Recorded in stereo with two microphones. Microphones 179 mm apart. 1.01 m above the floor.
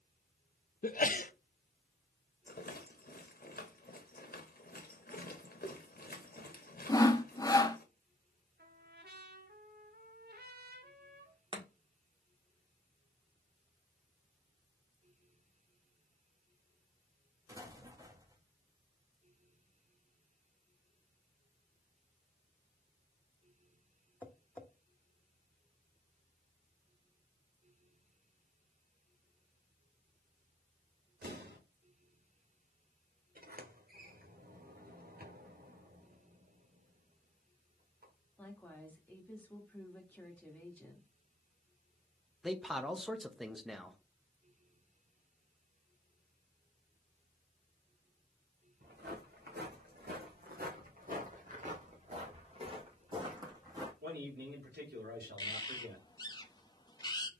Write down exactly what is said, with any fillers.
Likewise, Apis will prove a curative agent. They pot all sorts of things now. One evening in particular I shall not forget.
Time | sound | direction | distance
0.8 | a sneeze | 50° left (ahead or behind) | 0.6 m
2.5 | a rattle | 55° left (ahead or behind) | 1.1 m
6.9 | sawing | 20° left (ahead or behind) | 0.5 m
8.6 | a trumpet | 65° right (ahead or behind) | 1.1 m
11.5 | chopping | 25° right (ahead or behind) | 1.8 m
17.5 | an explosion | 20° right (ahead or behind) | 1.1 m
24.2 | tapping | 10° left (ahead or behind) | 0.9 m
31.2 | an explosion | 70° right (ahead or behind) | 3 m
33.4 | a sliding door | 55° right (ahead or behind) | 1.1 m
38.4 | a woman speaking | 10° left (ahead or behind) | 1.6 m
42.4 | a man speaking | centre (ahead or behind) | 0.9 m
48.8 | footsteps | 70° right (ahead or behind) | 2.5 m
54.0 | a man speaking | 65° right (ahead or behind) | 3 m
55.4 | a bird | 20° left (ahead or behind) | 0.6 m